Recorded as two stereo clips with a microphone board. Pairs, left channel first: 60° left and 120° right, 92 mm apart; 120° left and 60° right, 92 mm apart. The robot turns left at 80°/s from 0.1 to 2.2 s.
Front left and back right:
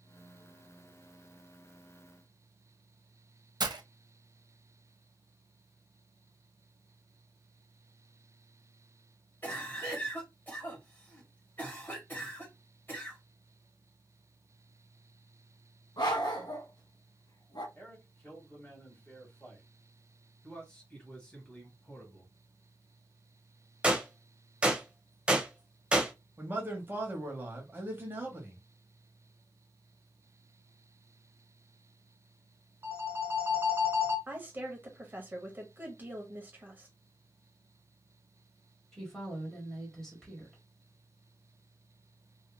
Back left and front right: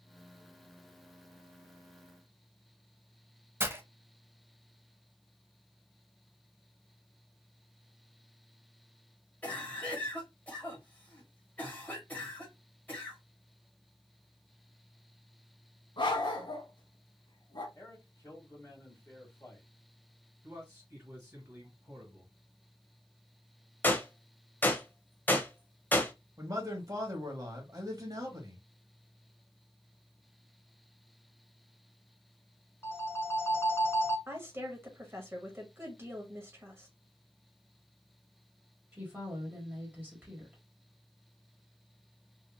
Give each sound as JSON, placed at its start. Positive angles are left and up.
{"t": 3.6, "sound": "breaking glass", "azimuth_deg": -115, "distance_m": 0.5}
{"t": 9.4, "sound": "a cough", "azimuth_deg": 80, "distance_m": 1.2}
{"t": 16.0, "sound": "a dog barking", "azimuth_deg": 95, "distance_m": 0.9}
{"t": 17.8, "sound": "a man speaking", "azimuth_deg": 120, "distance_m": 1.5}
{"t": 20.4, "sound": "a man speaking", "azimuth_deg": -15, "distance_m": 1.8}
{"t": 23.8, "sound": "a gunshot", "azimuth_deg": 170, "distance_m": 0.5}
{"t": 26.4, "sound": "a man speaking", "azimuth_deg": -70, "distance_m": 1.1}
{"t": 32.8, "sound": "a phone ringing", "azimuth_deg": 180, "distance_m": 1.5}
{"t": 34.3, "sound": "a woman speaking", "azimuth_deg": -80, "distance_m": 1.0}
{"t": 38.9, "sound": "a woman speaking", "azimuth_deg": -20, "distance_m": 1.6}